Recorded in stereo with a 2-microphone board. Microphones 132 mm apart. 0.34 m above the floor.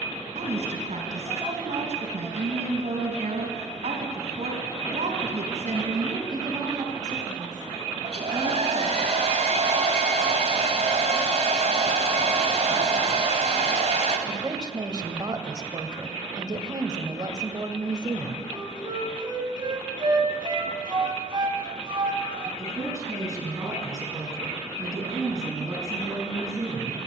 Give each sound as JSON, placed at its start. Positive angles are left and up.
{"t": 0.3, "sound": "a woman speaking", "side_deg": -60, "distance_m": 2.5}
{"t": 6.3, "sound": "a woman speaking", "side_deg": -30, "distance_m": 2.0}
{"t": 8.0, "sound": "a hair dryer", "side_deg": -60, "distance_m": 1.7}
{"t": 14.3, "sound": "a woman speaking", "side_deg": -35, "distance_m": 1.2}
{"t": 18.5, "sound": "a flute", "side_deg": -40, "distance_m": 1.9}
{"t": 22.6, "sound": "a woman speaking", "side_deg": -25, "distance_m": 3.5}